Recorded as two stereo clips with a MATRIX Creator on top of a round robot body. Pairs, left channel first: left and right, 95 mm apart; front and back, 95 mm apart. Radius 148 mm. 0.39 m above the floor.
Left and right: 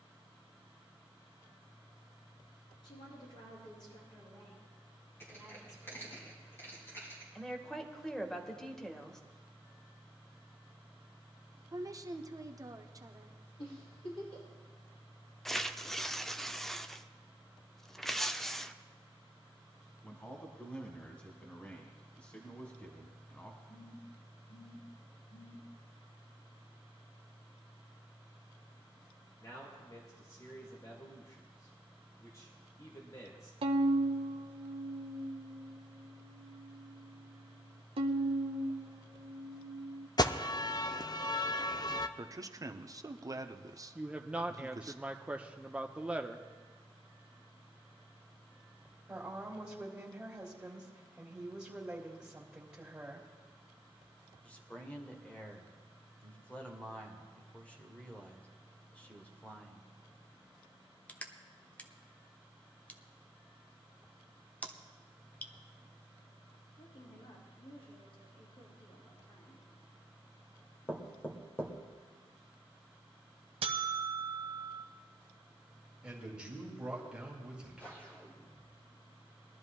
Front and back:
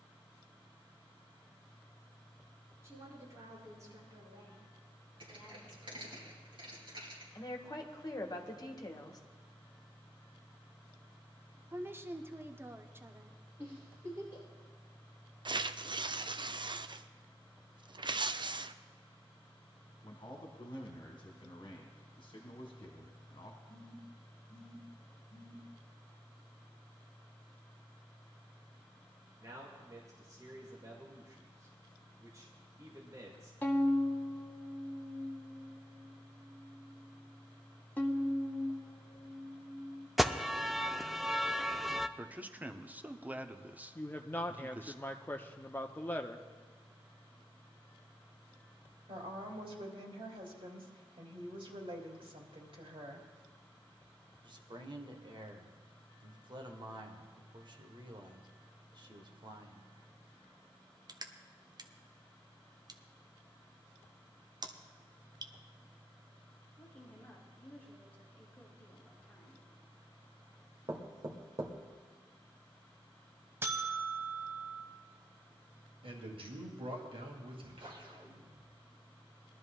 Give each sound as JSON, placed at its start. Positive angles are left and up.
{"t": 2.8, "sound": "a woman speaking", "azimuth_deg": 120, "distance_m": 7.0}
{"t": 5.2, "sound": "crushing", "azimuth_deg": 155, "distance_m": 4.0}
{"t": 7.3, "sound": "a woman speaking", "azimuth_deg": 5, "distance_m": 1.7}
{"t": 11.7, "sound": "a woman speaking", "azimuth_deg": -125, "distance_m": 1.0}
{"t": 13.6, "sound": "a giggle", "azimuth_deg": 115, "distance_m": 5.5}
{"t": 15.4, "sound": "tearing paper", "azimuth_deg": 175, "distance_m": 0.6}
{"t": 20.0, "sound": "a man speaking", "azimuth_deg": 20, "distance_m": 1.9}
{"t": 23.7, "sound": "a phone buzzing", "azimuth_deg": 85, "distance_m": 5.5}
{"t": 29.4, "sound": "a man speaking", "azimuth_deg": 135, "distance_m": 2.5}
{"t": 33.6, "sound": "a violin", "azimuth_deg": -75, "distance_m": 0.7}
{"t": 40.2, "sound": "an alarm", "azimuth_deg": 90, "distance_m": 0.7}
{"t": 42.2, "sound": "a man speaking", "azimuth_deg": -115, "distance_m": 0.9}
{"t": 44.0, "sound": "a woman speaking", "azimuth_deg": -30, "distance_m": 0.8}
{"t": 49.1, "sound": "a woman speaking", "azimuth_deg": -170, "distance_m": 3.0}
{"t": 54.4, "sound": "a man speaking", "azimuth_deg": 160, "distance_m": 1.8}
{"t": 61.1, "sound": "crushing", "azimuth_deg": 160, "distance_m": 1.1}
{"t": 66.8, "sound": "a woman speaking", "azimuth_deg": 70, "distance_m": 3.0}
{"t": 70.9, "sound": "knocking", "azimuth_deg": 150, "distance_m": 1.7}
{"t": 73.6, "sound": "a buzzer", "azimuth_deg": -115, "distance_m": 0.7}
{"t": 76.0, "sound": "a man speaking", "azimuth_deg": -170, "distance_m": 2.0}
{"t": 77.8, "sound": "a whoosh", "azimuth_deg": 160, "distance_m": 3.0}